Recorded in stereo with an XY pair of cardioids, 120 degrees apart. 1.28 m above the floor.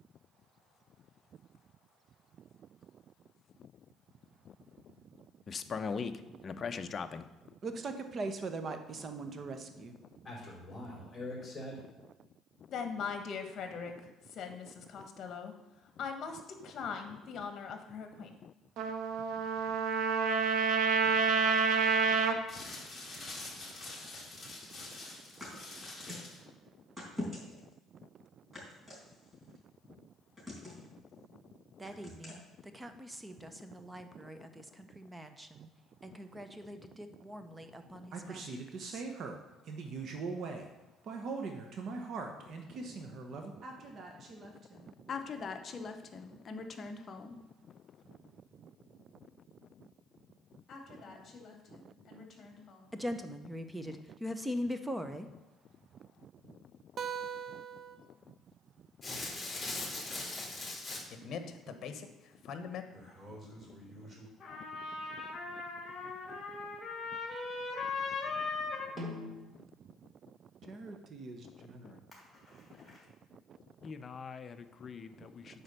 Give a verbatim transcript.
We've sprung a leak, and the pressure's dropping. Looks like a place where there might be someone to rescue. After a while, Eric said, "Then, my dear Frederick," said Missus Costello, "I must decline the honor of her acquaintance." That evening, the Count received us in the library of his country mansion and congratulated Dick warmly upon his... I proceeded to save her in the usual way, by holding her to my heart and kissing her lovingly. After that, she left him. After that, she left him and returned home. After that, she left him and returned home. A gentleman, he repeated. You have seen him before, eh? Admit the basic, fundamental... Their houses were usual. Charity is generous. He and I had agreed that we should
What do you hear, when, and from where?
5.5 s a man speaking: 35° left, 0.6 m
7.6 s a woman speaking: 40° right, 1.0 m
10.2 s a man speaking: 15° left, 4.5 m
12.7 s a woman speaking: 50° left, 1.5 m
18.8 s a trumpet: 65° right, 0.8 m
22.5 s crumpling: 15° left, 4 m
25.4 s a thud: 10° right, 3.5 m
31.8 s a woman speaking: 15° right, 0.8 m
38.1 s a man speaking: 55° right, 1.0 m
43.6 s a woman speaking: 45° right, 1.2 m
45.1 s a woman speaking: 35° left, 0.9 m
50.7 s a woman speaking: 40° left, 2.5 m
52.9 s a woman speaking: 10° right, 0.8 m
57.0 s a guitar: 45° right, 0.8 m
59.0 s crumpling: 10° left, 4 m
61.1 s a man speaking: 55° left, 1.2 m
62.9 s a man speaking: 25° right, 3.5 m
64.4 s a trumpet: 35° left, 2.5 m
69.0 s a snare drum: 25° right, 2.5 m
70.6 s a man speaking: 45° right, 1.2 m
72.1 s a splash: straight ahead, 3 m
73.8 s a man speaking: 35° left, 0.6 m